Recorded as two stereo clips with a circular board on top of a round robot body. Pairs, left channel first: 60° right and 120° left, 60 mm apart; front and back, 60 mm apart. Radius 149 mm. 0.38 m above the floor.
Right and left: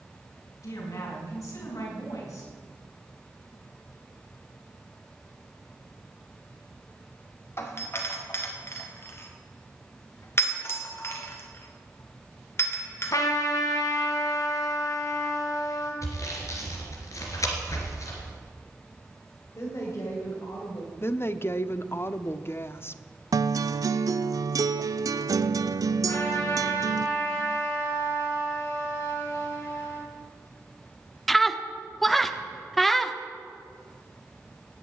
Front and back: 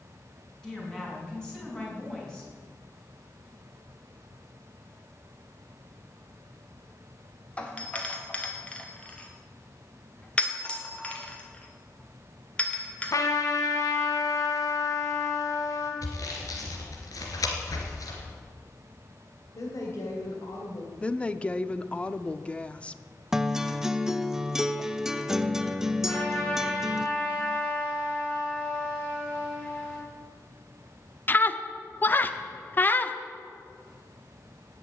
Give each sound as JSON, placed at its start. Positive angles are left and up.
{"t": 0.6, "sound": "a woman speaking", "azimuth_deg": -80, "distance_m": 6.0}
{"t": 7.6, "sound": "a doorbell", "azimuth_deg": -60, "distance_m": 2.5}
{"t": 13.1, "sound": "a trumpet", "azimuth_deg": -30, "distance_m": 2.5}
{"t": 16.0, "sound": "sawing", "azimuth_deg": -25, "distance_m": 3.0}
{"t": 19.6, "sound": "a woman speaking", "azimuth_deg": -25, "distance_m": 3.0}
{"t": 21.0, "sound": "a woman speaking", "azimuth_deg": -60, "distance_m": 1.0}
{"t": 23.3, "sound": "a guitar", "azimuth_deg": 100, "distance_m": 0.6}
{"t": 26.1, "sound": "a trumpet", "azimuth_deg": -65, "distance_m": 6.0}
{"t": 31.3, "sound": "a scream", "azimuth_deg": 25, "distance_m": 1.2}